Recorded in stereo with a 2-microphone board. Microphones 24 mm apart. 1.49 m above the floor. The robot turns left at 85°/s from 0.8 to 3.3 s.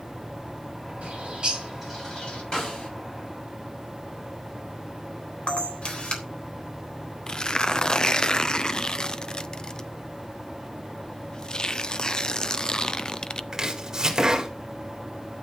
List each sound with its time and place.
1.0 s a bird: 75° right (ahead or behind), 6 m; by 2.4 s 45° left (ahead or behind), 6 m
2.5 s a snare drum: 150° left, 4.5 m; by 2.9 s 115° left, 4.5 m
5.5 s a camera shutter: 55° left (ahead or behind), 3.5 m
7.3 s tearing paper: 35° left (ahead or behind), 0.5 m
13.5 s chopping: 20° right (ahead or behind), 4 m